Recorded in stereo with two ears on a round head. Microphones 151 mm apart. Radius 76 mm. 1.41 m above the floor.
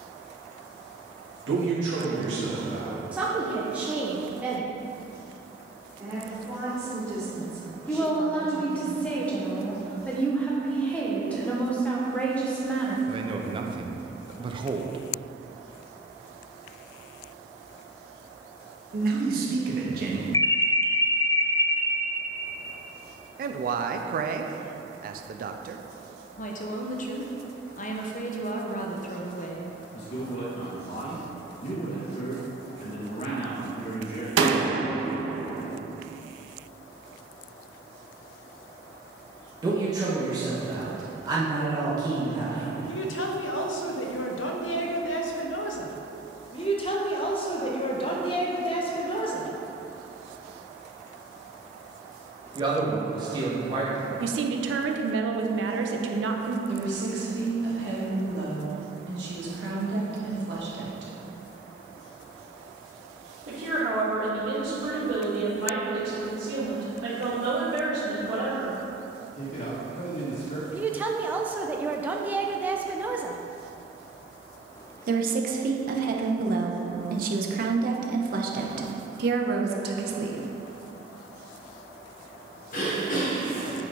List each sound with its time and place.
1.5 s a man speaking: 80° right, 2.5 m; by 3.0 s 60° right (ahead or behind), 2.5 m
3.1 s a woman speaking: 10° right (ahead or behind), 0.7 m
6.0 s a woman speaking: 15° right (ahead or behind), 2.5 m
7.9 s a woman speaking: 10° left (ahead or behind), 1.2 m
13.1 s a man speaking: 30° right (ahead or behind), 0.7 m
18.9 s a man speaking: 60° right (ahead or behind), 1.5 m
20.3 s an alarm: 20° left (ahead or behind), 0.5 m
23.4 s a man speaking: 55° right (ahead or behind), 0.6 m
26.4 s a woman speaking: 50° left (ahead or behind), 0.9 m
29.9 s a man speaking: 40° left (ahead or behind), 1.1 m
34.4 s a door slam: 75° right (ahead or behind), 1.3 m
39.6 s a man speaking: 20° right (ahead or behind), 1.2 m
42.8 s a woman speaking: 80° left, 0.9 m
46.5 s a woman speaking: 30° left (ahead or behind), 1.0 m
52.5 s a man speaking: 25° right (ahead or behind), 1.7 m
54.2 s a woman speaking: 75° right (ahead or behind), 0.8 m
56.7 s a woman speaking: 65° right (ahead or behind), 2 m
63.5 s a woman speaking: 85° right, 2.5 m
69.4 s a man speaking: 50° left (ahead or behind), 1.3 m
70.7 s a woman speaking: 10° right (ahead or behind), 0.6 m
75.1 s a woman speaking: 55° right (ahead or behind), 1.0 m
79.2 s a woman speaking: 65° right (ahead or behind), 0.9 m
82.7 s throat clearing: 50° left (ahead or behind), 1.6 m